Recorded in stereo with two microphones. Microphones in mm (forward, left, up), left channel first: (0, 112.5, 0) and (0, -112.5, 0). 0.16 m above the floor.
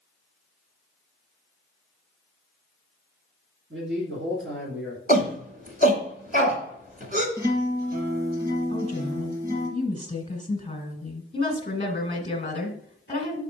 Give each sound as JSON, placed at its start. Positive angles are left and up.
{"t": 3.7, "sound": "a man speaking", "side_deg": -60, "distance_m": 3.0}
{"t": 5.1, "sound": "a shout", "side_deg": -40, "distance_m": 2.0}
{"t": 7.4, "sound": "a guitar", "side_deg": -40, "distance_m": 2.0}
{"t": 8.7, "sound": "a woman speaking", "side_deg": 20, "distance_m": 1.5}
{"t": 11.3, "sound": "a woman speaking", "side_deg": 25, "distance_m": 1.3}